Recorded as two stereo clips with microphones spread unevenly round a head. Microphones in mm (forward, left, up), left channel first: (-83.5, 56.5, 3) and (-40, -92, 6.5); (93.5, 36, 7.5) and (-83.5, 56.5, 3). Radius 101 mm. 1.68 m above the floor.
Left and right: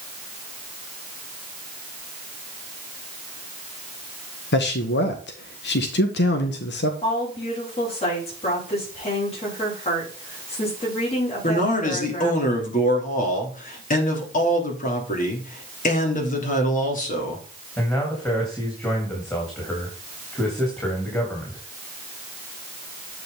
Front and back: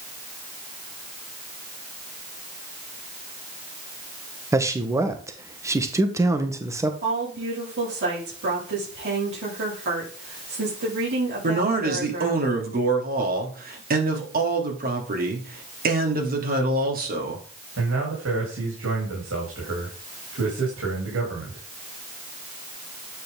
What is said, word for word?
As she wept, she stooped down into the sub. All beautiful sights brought this pang to her heart, since the reading of Bernard is the owner of Gore Hall, and of all the property, and of the title also. And now the Pharisees joined themselves to her, to assist her in the government.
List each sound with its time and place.
4.5 s a man speaking: 100° left, 1.4 m
7.0 s a woman speaking: 155° left, 6 m
11.4 s a man speaking: 140° left, 3.5 m
17.8 s a man speaking: straight behind, 3.5 m